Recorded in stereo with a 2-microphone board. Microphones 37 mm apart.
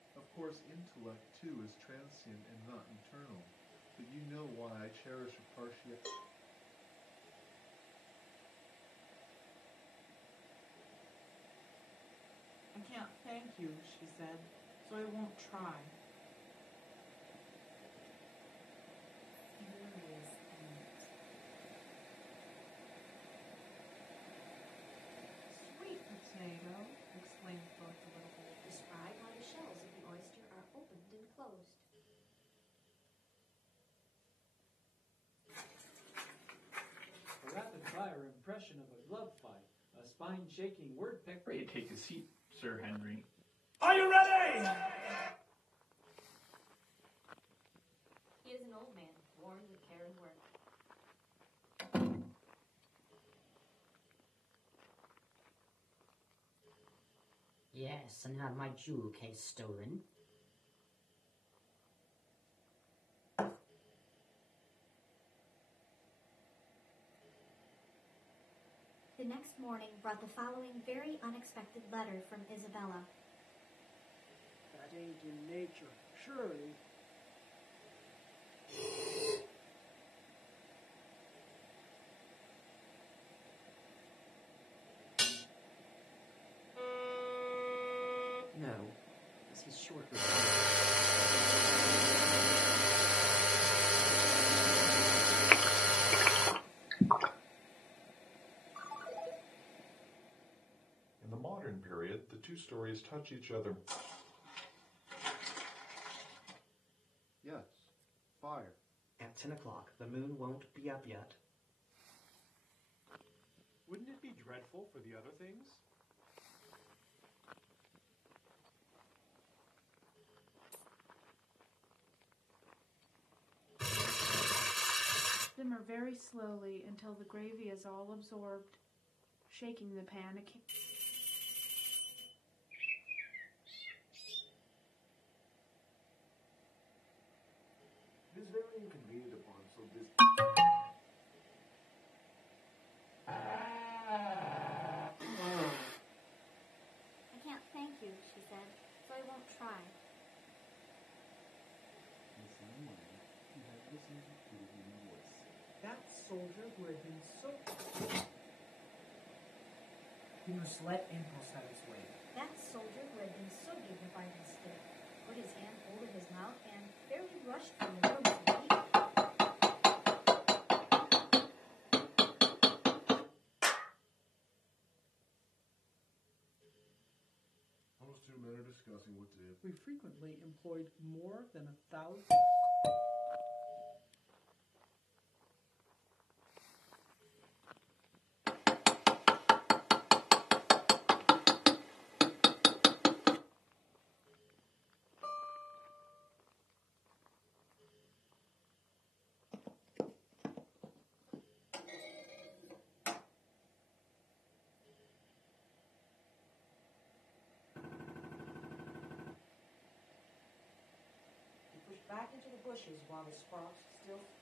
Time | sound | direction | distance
0.1 | a man speaking | 45° left (ahead or behind) | 3 m
6.0 | a cowbell | 45° left (ahead or behind) | 0.7 m
12.7 | a woman speaking | 20° left (ahead or behind) | 1.4 m
19.3 | a woman speaking | 55° left (ahead or behind) | 3 m
25.5 | a woman speaking | 55° left (ahead or behind) | 3.5 m
28.6 | a woman speaking | 5° left (ahead or behind) | 1.7 m
35.5 | footsteps | 60° left (ahead or behind) | 3 m
37.4 | a man speaking | 5° left (ahead or behind) | 1.6 m
41.5 | a man speaking | 55° left (ahead or behind) | 3 m
43.8 | a shout | 15° left (ahead or behind) | 2.5 m
48.4 | a woman speaking | 15° right (ahead or behind) | 1.8 m
51.8 | a door slam | 40° right (ahead or behind) | 0.5 m
57.7 | a woman speaking | 5° right (ahead or behind) | 1.2 m
63.4 | a thud | 75° left (ahead or behind) | 0.7 m
69.2 | a woman speaking | 45° left (ahead or behind) | 1.7 m
74.7 | a woman speaking | 5° right (ahead or behind) | 0.9 m
78.7 | breathing | 40° left (ahead or behind) | 3.5 m
85.2 | dishes clattering | 10° left (ahead or behind) | 0.9 m
86.8 | a violin | 5° left (ahead or behind) | 0.7 m
88.5 | a woman speaking | 30° left (ahead or behind) | 1.0 m
90.1 | a drill | 30° right (ahead or behind) | 1.6 m
95.5 | a gasp | 35° left (ahead or behind) | 0.6 m
98.8 | a ringtone | 40° right (ahead or behind) | 0.6 m
101.2 | a man speaking | 30° right (ahead or behind) | 1.3 m
103.9 | knocking | 30° left (ahead or behind) | 3 m
107.4 | a man speaking | 20° right (ahead or behind) | 0.6 m
109.2 | a man speaking | 40° right (ahead or behind) | 1.1 m
113.9 | a man speaking | 25° left (ahead or behind) | 0.9 m
120.7 | a dropped coin | 30° left (ahead or behind) | 3 m
123.8 | crumpling | 10° left (ahead or behind) | 0.8 m
125.6 | a woman speaking | 20° right (ahead or behind) | 0.7 m
130.7 | a bell | 30° right (ahead or behind) | 1.3 m
132.7 | a bird | 20° left (ahead or behind) | 2.5 m
138.3 | a man speaking | 65° left (ahead or behind) | 2.5 m
140.2 | an alarm | 55° right (ahead or behind) | 0.7 m
143.3 | a squeak | 50° left (ahead or behind) | 1.1 m
145.2 | a cough | 45° left (ahead or behind) | 1.8 m
147.3 | a woman speaking | 50° left (ahead or behind) | 1.0 m
152.3 | a man speaking | 60° left (ahead or behind) | 4 m
155.8 | a woman speaking | 55° left (ahead or behind) | 1.7 m
157.7 | writing | 35° left (ahead or behind) | 3 m
160.5 | a man speaking | 70° left (ahead or behind) | 3 m
162.3 | a woman speaking | 25° right (ahead or behind) | 1.8 m
167.8 | hammering | 30° left (ahead or behind) | 1.9 m
173.6 | a clap | 5° left (ahead or behind) | 1.0 m
178.0 | a man speaking | 65° left (ahead or behind) | 3 m
179.6 | a woman speaking | 15° right (ahead or behind) | 0.9 m
182.3 | a doorbell | 5° right (ahead or behind) | 1.1 m
188.5 | hammering | 5° right (ahead or behind) | 0.5 m
195.2 | a guitar | 50° left (ahead or behind) | 1.7 m
199.5 | running footsteps | 10° left (ahead or behind) | 0.6 m
201.7 | a clunk | 80° left | 1.5 m
207.8 | a gunshot | 85° left | 2.5 m
211.7 | a woman speaking | 65° left (ahead or behind) | 2.5 m